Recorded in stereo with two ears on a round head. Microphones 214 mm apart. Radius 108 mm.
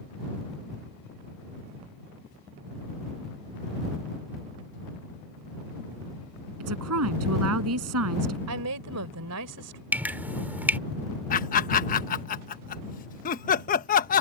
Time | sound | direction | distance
6.6 | a woman speaking | 75° right (ahead or behind) | ?
8.5 | a woman speaking | 70° right (ahead or behind) | ?
9.9 | dripping | 5° right (ahead or behind) | ?
11.3 | laughter | 35° left (ahead or behind) | ?